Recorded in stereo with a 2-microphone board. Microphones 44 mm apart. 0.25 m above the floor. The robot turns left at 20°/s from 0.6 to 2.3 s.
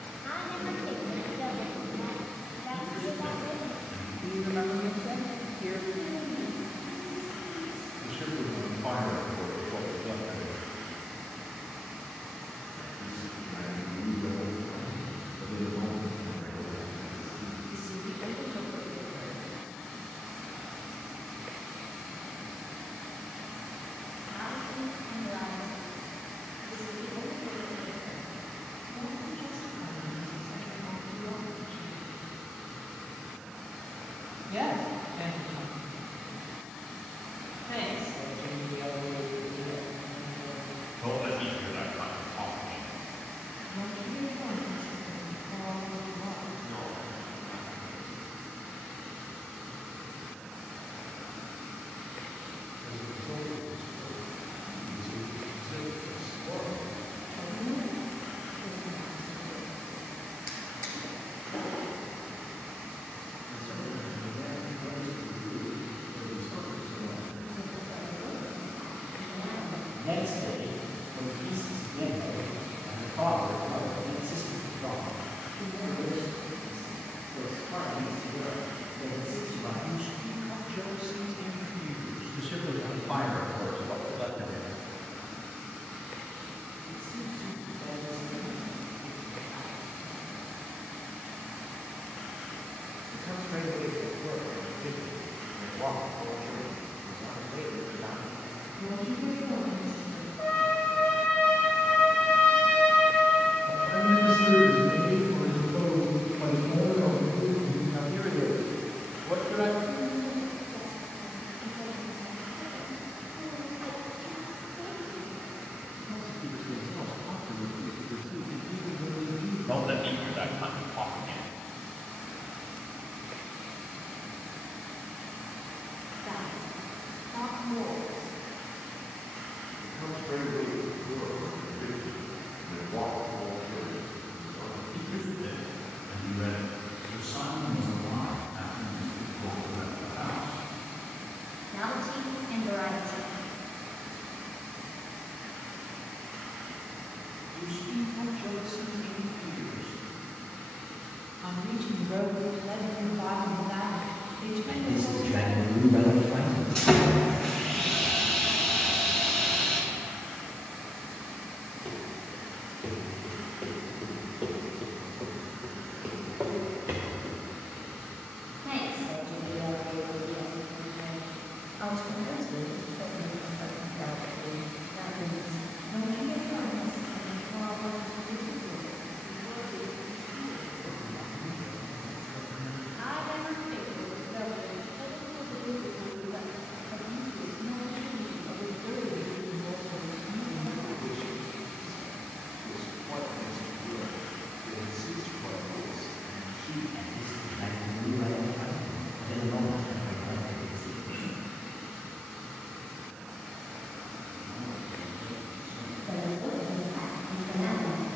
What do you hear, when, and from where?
0.2 s a woman speaking: 25° left (ahead or behind), 1.0 m
2.7 s a man speaking: 5° left (ahead or behind), 1.0 m
4.2 s a woman speaking: 15° right (ahead or behind), 0.9 m
5.9 s a woman speaking: 5° left (ahead or behind), 2 m
8.0 s a man speaking: 15° right (ahead or behind), 1.4 m
12.8 s a man speaking: 55° left (ahead or behind), 1.7 m
17.7 s a woman speaking: 25° right (ahead or behind), 1.3 m
24.3 s a woman speaking: 35° left (ahead or behind), 1.4 m
26.7 s a woman speaking: centre (ahead or behind), 2 m
28.9 s a woman speaking: 30° left (ahead or behind), 1.3 m
34.5 s a man speaking: 35° right (ahead or behind), 1.3 m
37.6 s a woman speaking: 65° left (ahead or behind), 3 m
41.0 s a man speaking: 5° left (ahead or behind), 2.5 m
43.7 s a woman speaking: 35° left (ahead or behind), 1.4 m
46.6 s a man speaking: 50° left (ahead or behind), 1.7 m
52.8 s a man speaking: 10° right (ahead or behind), 1.5 m
57.2 s a woman speaking: 40° left (ahead or behind), 2.5 m
60.5 s a drawer: 80° left, 1.3 m
63.5 s a man speaking: 45° left (ahead or behind), 2.5 m
67.9 s a woman speaking: 45° right (ahead or behind), 2.5 m
69.9 s a man speaking: 50° right (ahead or behind), 3 m
75.6 s a man speaking: 40° left (ahead or behind), 2.5 m
79.8 s a man speaking: 25° right (ahead or behind), 1.1 m
82.3 s a man speaking: centre (ahead or behind), 1.2 m
86.9 s a man speaking: 25° left (ahead or behind), 2.5 m
93.1 s a man speaking: 35° right (ahead or behind), 1.2 m
98.7 s a woman speaking: 5° right (ahead or behind), 2.5 m
100.4 s a trumpet: 30° left (ahead or behind), 1.8 m
103.7 s a man speaking: 25° left (ahead or behind), 1.7 m
107.9 s a man speaking: 5° right (ahead or behind), 1.3 m
109.8 s a woman speaking: 10° right (ahead or behind), 1.5 m
116.1 s a man speaking: 15° left (ahead or behind), 1.5 m
119.7 s a man speaking: 15° right (ahead or behind), 1.0 m
126.2 s a woman speaking: 5° right (ahead or behind), 1.8 m
129.8 s a man speaking: 55° left (ahead or behind), 2.5 m
134.9 s a man speaking: 10° left (ahead or behind), 1.4 m
141.7 s a woman speaking: 20° left (ahead or behind), 1.5 m
147.5 s a man speaking: 10° right (ahead or behind), 1.9 m
151.4 s a woman speaking: 15° right (ahead or behind), 1.1 m
154.7 s a man speaking: 35° right (ahead or behind), 1.9 m
156.8 s sawing: 10° left (ahead or behind), 1.5 m
161.8 s running footsteps: 25° left (ahead or behind), 2.5 m; by 169.6 s 75° right (ahead or behind), 3 m
168.6 s a woman speaking: 40° right (ahead or behind), 1.7 m
171.8 s a woman speaking: 10° left (ahead or behind), 0.9 m
175.9 s a woman speaking: 30° left (ahead or behind), 1.5 m
178.2 s a woman speaking: 5° left (ahead or behind), 2 m
180.8 s a man speaking: 20° left (ahead or behind), 1.0 m
183.0 s a woman speaking: 15° right (ahead or behind), 1.5 m
185.0 s a woman speaking: 45° right (ahead or behind), 1.5 m
190.5 s a man speaking: 10° left (ahead or behind), 2 m
196.9 s a man speaking: 35° left (ahead or behind), 2 m
201.1 s throat clearing: 45° left (ahead or behind), 1.8 m
204.3 s a man speaking: 60° right (ahead or behind), 2.5 m
206.1 s a woman speaking: 25° right (ahead or behind), 1.2 m